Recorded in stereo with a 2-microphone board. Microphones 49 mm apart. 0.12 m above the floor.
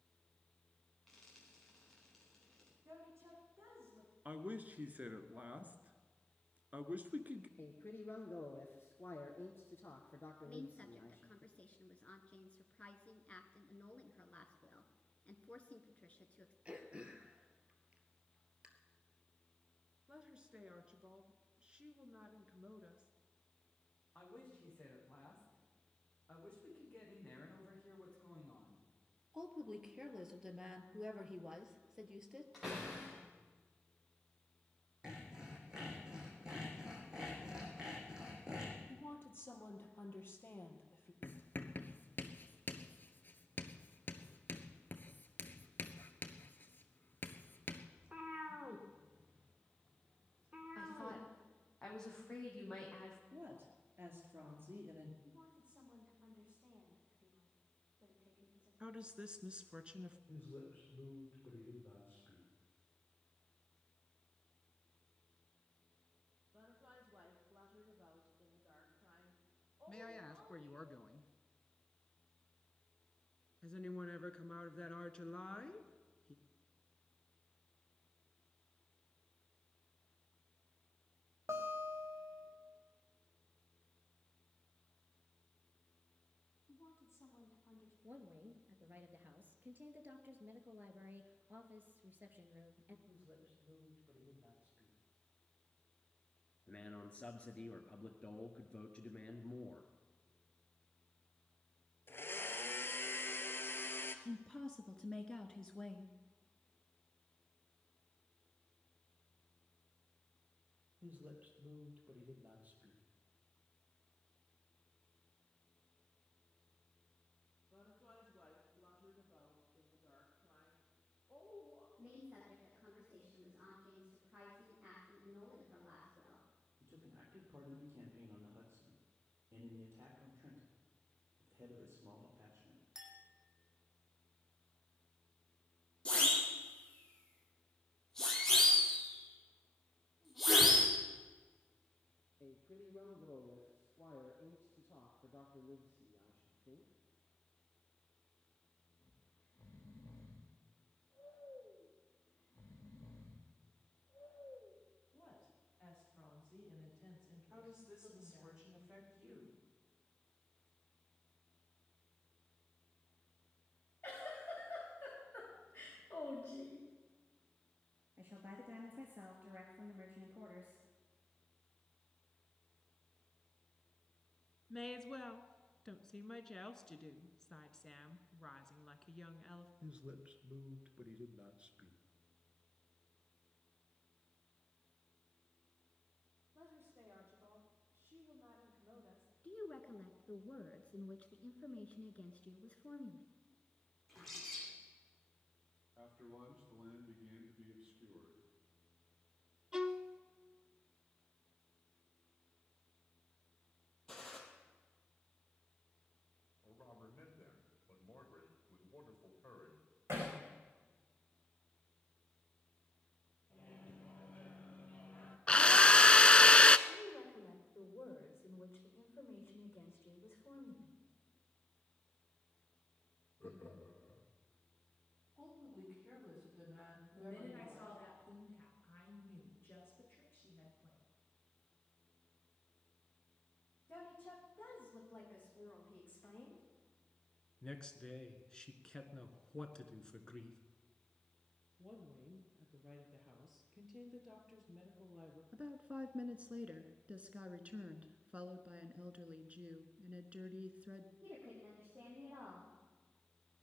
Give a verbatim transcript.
Furniture does look... I wish, he said at last. I wish we could... A pretty rum go if Squire ain't to talk for Doctor The main subject of conversation was Aunt Jane's surprising act in annulling her last will and forcing Patricia to... Let her stay, Archibald. She will not incommode us. I wish, he said at last. I wish we could get in there and overhear what's going on. Culpably careless of the man, whoever he was, said Eustace. He wanted someone to understand the feeling. I was afraid you might add... What? asked Phronsie in a... He wanted someone to understand the feeling. But it taken his... How does this misfortune of... His lips moved, but he did not speak. Butterfly's wife fluttered about in the dark, crying... Oh, may I ask where you are going? Has anyone ever come out of that arch alive? He... Someone to understand. One wing, at the right of the house, contained the doctor's medical library, office, reception room, and... His lips moved, but he did not speak. The man on subsidy or public dole could vote to demand more. Impossible to make out his way. His lips moved, but he did not speak. Butterfly's wife fluttered about in the dark, crying, oh! Main subject of conversation was Aunt Jane's surprising act in annulling her last will. He took an active part in the campaign on the Hudson and in the attack on Trenton at the head of a small detachment. A pretty rum go if Squire ain't to talk for Doctor Livesey, I should think. In intense interest. How does this misfortune affect you? Oh, gee. I shall buy the diamonds myself, direct from the merchant in quarters. May as well. Don't see much else to do, sighed Sam, rising like a young elf. His lips moved, but he did not speak. Let her stay, Archibald. She will not incommode us. Do you recollect the words in which the information against you was formulated? After lunch, the land began to be obscured. A robber met them, but Margaret, with wonderful courage, in which the information against you was formulated. Ultimately careless of the man. The minute I saw that plume cap, I knew just the trick she had played. Daddy Chuck does look like a squirrel, he exclaimed. Next day, she can't know what to do for grief. One wing, at the right of the house, contained the doctor's medical library. About five minutes later, Deskai returned, followed by an elderly Jew in a dirty thread. Peter couldn't understand me at all.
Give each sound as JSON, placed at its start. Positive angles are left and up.
{"t": 1.1, "sound": "frying", "side_deg": 10, "distance_m": 7.5}
{"t": 2.9, "sound": "a woman speaking", "side_deg": -60, "distance_m": 8.0}
{"t": 4.2, "sound": "a man speaking", "side_deg": -35, "distance_m": 1.4}
{"t": 7.6, "sound": "a man speaking", "side_deg": 45, "distance_m": 1.6}
{"t": 10.4, "sound": "a woman speaking", "side_deg": 30, "distance_m": 1.6}
{"t": 16.6, "sound": "throat clearing", "side_deg": -20, "distance_m": 2.0}
{"t": 20.1, "sound": "a woman speaking", "side_deg": -20, "distance_m": 1.9}
{"t": 24.1, "sound": "a man speaking", "side_deg": 25, "distance_m": 7.5}
{"t": 29.3, "sound": "a woman speaking", "side_deg": -10, "distance_m": 2.5}
{"t": 32.5, "sound": "a door slam", "side_deg": 0, "distance_m": 9.5}
{"t": 35.0, "sound": "sawing", "side_deg": -15, "distance_m": 5.0}
{"t": 38.9, "sound": "a woman speaking", "side_deg": 45, "distance_m": 3.5}
{"t": 41.2, "sound": "writing", "side_deg": 45, "distance_m": 1.2}
{"t": 48.0, "sound": "a cat meowing", "side_deg": -25, "distance_m": 3.5}
{"t": 50.8, "sound": "a woman speaking", "side_deg": 15, "distance_m": 6.5}
{"t": 53.3, "sound": "a woman speaking", "side_deg": -45, "distance_m": 2.5}
{"t": 55.2, "sound": "a woman speaking", "side_deg": -25, "distance_m": 7.5}
{"t": 58.8, "sound": "a woman speaking", "side_deg": -20, "distance_m": 1.3}
{"t": 60.3, "sound": "a man speaking", "side_deg": 45, "distance_m": 6.5}
{"t": 66.5, "sound": "a woman speaking", "side_deg": -25, "distance_m": 5.0}
{"t": 69.9, "sound": "a man speaking", "side_deg": 20, "distance_m": 1.1}
{"t": 73.6, "sound": "a woman speaking", "side_deg": 20, "distance_m": 1.4}
{"t": 81.5, "sound": "a guitar", "side_deg": -65, "distance_m": 4.0}
{"t": 86.7, "sound": "a woman speaking", "side_deg": 60, "distance_m": 4.5}
{"t": 88.0, "sound": "a woman speaking", "side_deg": -40, "distance_m": 2.0}
{"t": 93.1, "sound": "a man speaking", "side_deg": -25, "distance_m": 7.5}
{"t": 96.7, "sound": "a man speaking", "side_deg": 20, "distance_m": 1.5}
{"t": 102.1, "sound": "a blender", "side_deg": 50, "distance_m": 1.2}
{"t": 104.2, "sound": "a woman speaking", "side_deg": 15, "distance_m": 1.4}
{"t": 111.0, "sound": "a man speaking", "side_deg": -30, "distance_m": 3.5}
{"t": 117.7, "sound": "a woman speaking", "side_deg": 15, "distance_m": 4.0}
{"t": 122.0, "sound": "a woman speaking", "side_deg": -20, "distance_m": 6.5}
{"t": 126.8, "sound": "a man speaking", "side_deg": -55, "distance_m": 3.5}
{"t": 132.9, "sound": "a clink", "side_deg": -10, "distance_m": 4.0}
{"t": 136.1, "sound": "a siren", "side_deg": 25, "distance_m": 5.5}
{"t": 142.4, "sound": "a man speaking", "side_deg": 45, "distance_m": 2.5}
{"t": 149.0, "sound": "snoring", "side_deg": 60, "distance_m": 4.0}
{"t": 155.1, "sound": "a woman speaking", "side_deg": 20, "distance_m": 9.5}
{"t": 157.5, "sound": "a woman speaking", "side_deg": -15, "distance_m": 7.5}
{"t": 164.0, "sound": "a giggle", "side_deg": 40, "distance_m": 7.5}
{"t": 168.2, "sound": "a woman speaking", "side_deg": -40, "distance_m": 2.5}
{"t": 174.7, "sound": "a woman speaking", "side_deg": 10, "distance_m": 1.2}
{"t": 179.8, "sound": "a man speaking", "side_deg": -20, "distance_m": 1.7}
{"t": 186.6, "sound": "a woman speaking", "side_deg": -45, "distance_m": 5.5}
{"t": 189.4, "sound": "a woman speaking", "side_deg": 25, "distance_m": 1.3}
{"t": 194.1, "sound": "a bird", "side_deg": 5, "distance_m": 6.0}
{"t": 196.0, "sound": "a man speaking", "side_deg": -20, "distance_m": 5.0}
{"t": 199.7, "sound": "a violin", "side_deg": -15, "distance_m": 0.8}
{"t": 204.1, "sound": "a gunshot", "side_deg": 10, "distance_m": 4.0}
{"t": 206.6, "sound": "a man speaking", "side_deg": 50, "distance_m": 6.0}
{"t": 210.1, "sound": "hammering", "side_deg": -60, "distance_m": 5.5}
{"t": 213.5, "sound": "a microwave", "side_deg": 30, "distance_m": 2.0}
{"t": 215.5, "sound": "a drill", "side_deg": 25, "distance_m": 0.6}
{"t": 216.9, "sound": "a woman speaking", "side_deg": 50, "distance_m": 6.0}
{"t": 223.4, "sound": "laughter", "side_deg": 40, "distance_m": 6.0}
{"t": 225.4, "sound": "a woman speaking", "side_deg": -5, "distance_m": 9.0}
{"t": 227.2, "sound": "a woman speaking", "side_deg": 45, "distance_m": 9.5}
{"t": 233.9, "sound": "a woman speaking", "side_deg": 35, "distance_m": 8.5}
{"t": 237.6, "sound": "a man speaking", "side_deg": 15, "distance_m": 1.7}
{"t": 241.8, "sound": "a woman speaking", "side_deg": 0, "distance_m": 3.0}
{"t": 245.5, "sound": "a woman speaking", "side_deg": -30, "distance_m": 1.2}
{"t": 251.2, "sound": "a woman speaking", "side_deg": -45, "distance_m": 5.5}